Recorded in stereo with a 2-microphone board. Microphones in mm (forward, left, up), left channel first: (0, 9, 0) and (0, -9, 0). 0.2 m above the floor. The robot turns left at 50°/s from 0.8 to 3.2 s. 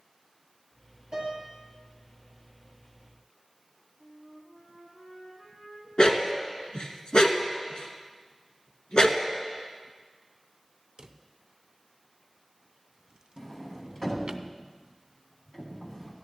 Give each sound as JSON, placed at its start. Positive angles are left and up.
{"t": 1.1, "sound": "a piano", "side_deg": -70, "distance_m": 4.0}
{"t": 4.0, "sound": "a flute", "side_deg": 5, "distance_m": 5.0}
{"t": 6.0, "sound": "a dog barking", "side_deg": 55, "distance_m": 1.0}
{"t": 11.0, "sound": "a drawer", "side_deg": -45, "distance_m": 0.5}
{"t": 13.4, "sound": "a sliding door", "side_deg": 20, "distance_m": 1.9}